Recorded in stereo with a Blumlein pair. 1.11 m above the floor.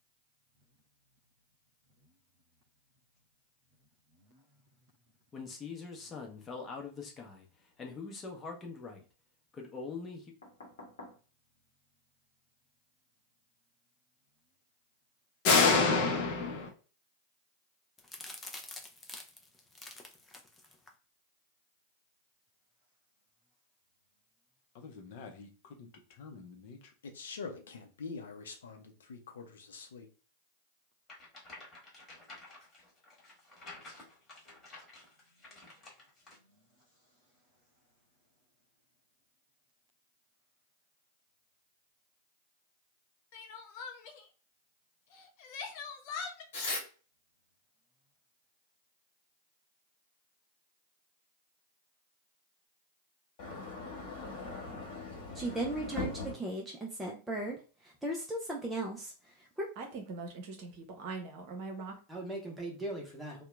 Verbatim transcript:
When Caesar's son fell out of the sky, and whoso hearkened right could only hear... Other than that, he couldn't determine the nature. It surely can't be, I responded, three quarters asleep. She then returned to the cage and said, "Bird, there is still something else. We're I think the most interesting people I know are my rock..." I would make him pay dearly for that.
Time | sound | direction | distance
5.3 | a man speaking | 20° left | 0.8 m
10.4 | knocking | 65° left | 0.9 m
15.4 | a door slam | 45° left | 0.7 m
18.0 | a crack | 10° left | 0.5 m
24.8 | a man speaking | 50° left | 0.7 m
27.0 | a man speaking | 65° left | 0.6 m
31.1 | a rattle | 20° left | 1.3 m
43.3 | crying | 45° left | 0.5 m
46.5 | tearing paper | 55° left | 1.0 m
53.4 | a door slam | 45° left | 1.2 m
55.4 | a woman speaking | 10° right | 0.5 m
59.8 | a woman speaking | 45° right | 0.8 m
62.1 | a man speaking | 10° right | 1.0 m